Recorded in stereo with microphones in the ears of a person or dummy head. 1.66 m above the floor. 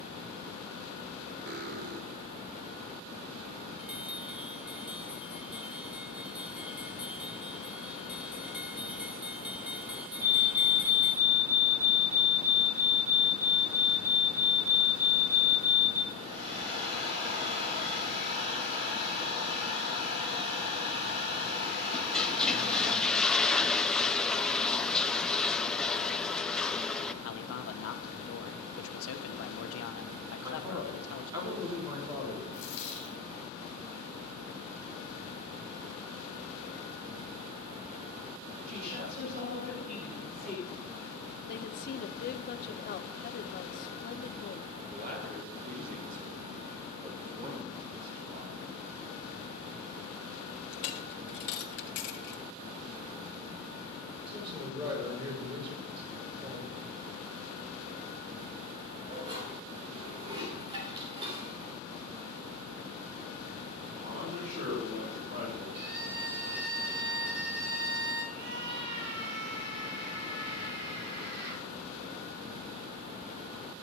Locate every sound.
1.5 s cutlery clinking: 40° right (ahead or behind), 1.0 m
3.8 s a bell: 5° right (ahead or behind), 0.6 m
10.2 s a fire alarm: 65° right (ahead or behind), 3.5 m
16.1 s a hair dryer: 35° right (ahead or behind), 9 m
21.9 s a toilet flushing: centre (ahead or behind), 1.0 m
27.2 s a man speaking: 80° left, 1.6 m
30.4 s a man speaking: 20° right (ahead or behind), 4 m
32.5 s a dropped coin: 50° left (ahead or behind), 4.5 m
38.6 s a woman speaking: 45° right (ahead or behind), 8.5 m
41.5 s a woman speaking: 55° left (ahead or behind), 1.1 m
44.9 s a man speaking: 55° right (ahead or behind), 5.5 m
50.7 s a dropped coin: 50° left (ahead or behind), 1.4 m
54.3 s a man speaking: 30° right (ahead or behind), 7.5 m
59.0 s dishes clattering: 25° right (ahead or behind), 3.5 m
63.9 s a man speaking: 30° right (ahead or behind), 5 m
65.7 s a violin: 55° right (ahead or behind), 2.5 m
68.3 s a scream: 70° right (ahead or behind), 3 m